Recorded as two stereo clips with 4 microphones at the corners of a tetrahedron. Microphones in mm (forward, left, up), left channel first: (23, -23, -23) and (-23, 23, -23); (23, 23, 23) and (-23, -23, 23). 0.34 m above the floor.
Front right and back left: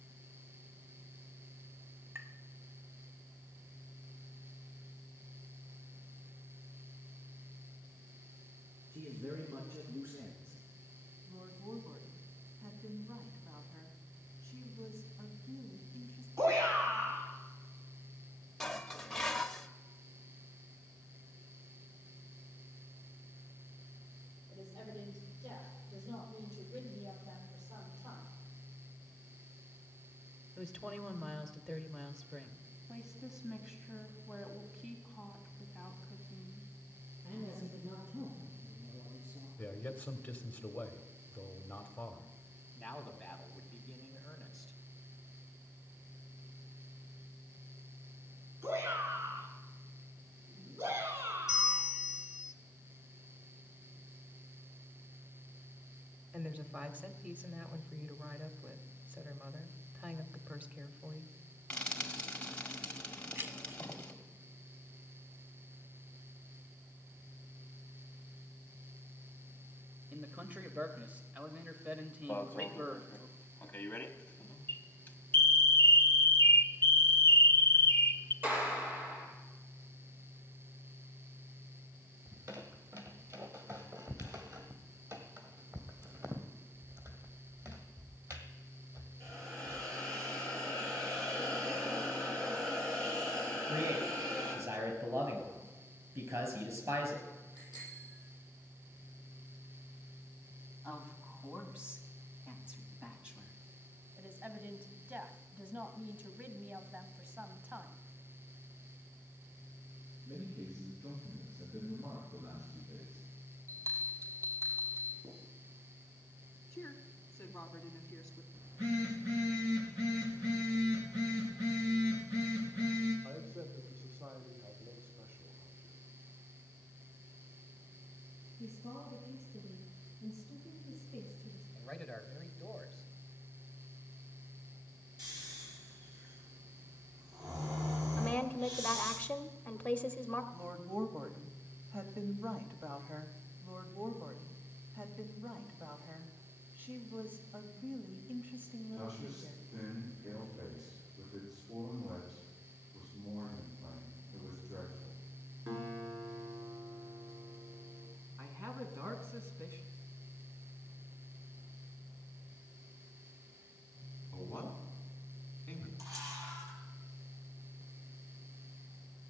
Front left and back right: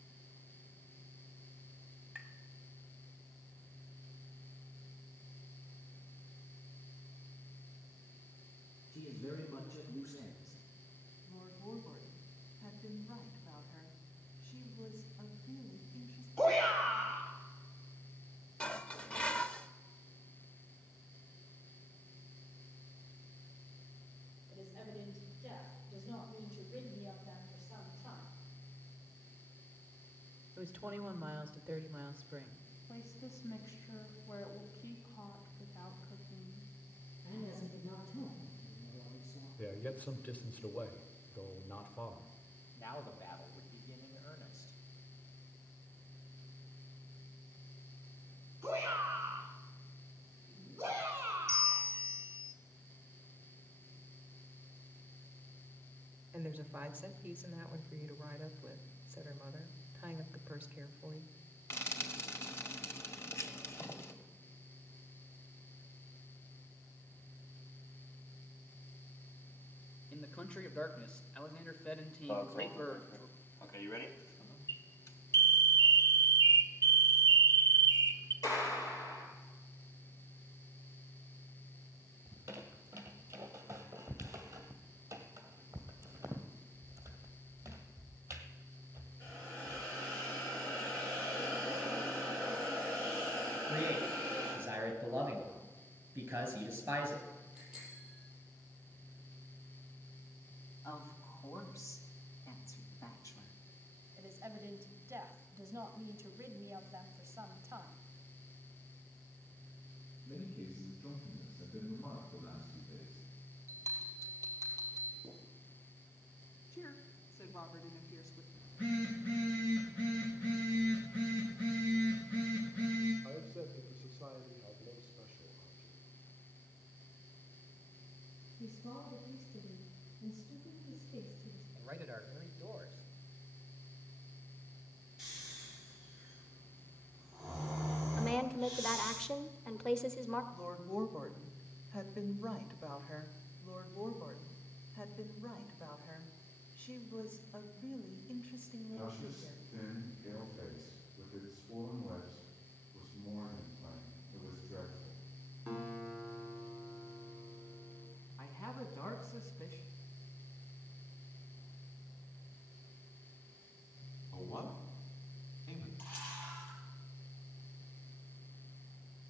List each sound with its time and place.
2.1 s tapping: 155° left, 2.0 m
8.9 s a man speaking: 90° left, 3 m
11.3 s a woman speaking: 105° left, 3 m
16.4 s a shout: 125° left, 2.0 m
18.6 s dishes clattering: 25° left, 0.7 m
24.5 s a woman speaking: 145° left, 9.5 m
30.6 s a woman speaking: 150° right, 0.9 m
32.9 s a woman speaking: 55° left, 2.5 m
37.2 s a man speaking: 75° left, 7 m
39.6 s a man speaking: 5° left, 1.6 m
42.8 s a man speaking: 40° left, 2 m
48.6 s a shout: 170° left, 4.5 m
51.5 s a bell: 150° right, 0.6 m
56.3 s a woman speaking: 175° left, 1.1 m
61.7 s frying: 20° left, 1.9 m
63.4 s keys jangling: 80° left, 1.4 m
70.1 s a man speaking: 100° left, 1.0 m
72.3 s an alarm: 15° left, 1.1 m
78.4 s a clap: 75° left, 7.5 m
82.3 s a squeak: 175° left, 1.9 m
89.2 s a hiss: 110° left, 7 m
93.5 s a man speaking: 165° left, 5 m
97.5 s a bicycle bell: 145° left, 7 m
100.8 s a woman speaking: 65° left, 2.5 m
104.2 s a woman speaking: 170° right, 1.6 m
110.2 s a man speaking: 110° left, 4.5 m
113.7 s a bell: 90° left, 3 m
115.2 s writing: 165° left, 9.5 m
116.7 s a woman speaking: 30° left, 3 m
118.5 s a phone buzzing: 115° left, 5.5 m
123.2 s a man speaking: 160° left, 1.3 m
128.6 s a woman speaking: 80° left, 5.5 m
131.8 s a man speaking: 125° right, 1.0 m
135.2 s snoring: 140° left, 7 m
138.2 s a woman speaking: 20° right, 0.9 m
140.5 s a woman speaking: 115° left, 1.4 m
143.6 s a woman speaking: 100° left, 1.8 m
148.9 s a man speaking: 135° left, 9.5 m
155.7 s a guitar: 145° left, 4 m
158.4 s a man speaking: 90° left, 2.5 m
164.3 s a man speaking: 25° left, 3 m
166.0 s a camera shutter: 110° left, 7.5 m